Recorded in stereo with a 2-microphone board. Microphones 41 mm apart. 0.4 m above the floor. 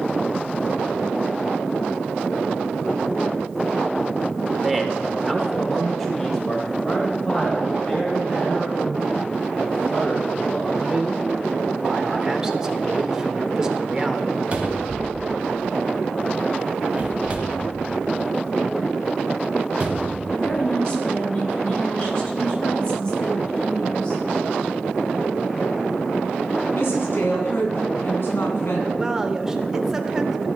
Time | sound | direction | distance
4.6 | a man speaking | 10° right (ahead or behind) | 1.0 m
10.9 | a man speaking | 15° right (ahead or behind) | 0.8 m
14.5 | a cupboard door | 30° right (ahead or behind) | 1.5 m
20.3 | a woman speaking | 25° left (ahead or behind) | 5.5 m
26.7 | a woman speaking | 65° left (ahead or behind) | 3 m
29.0 | a woman speaking | 15° right (ahead or behind) | 0.9 m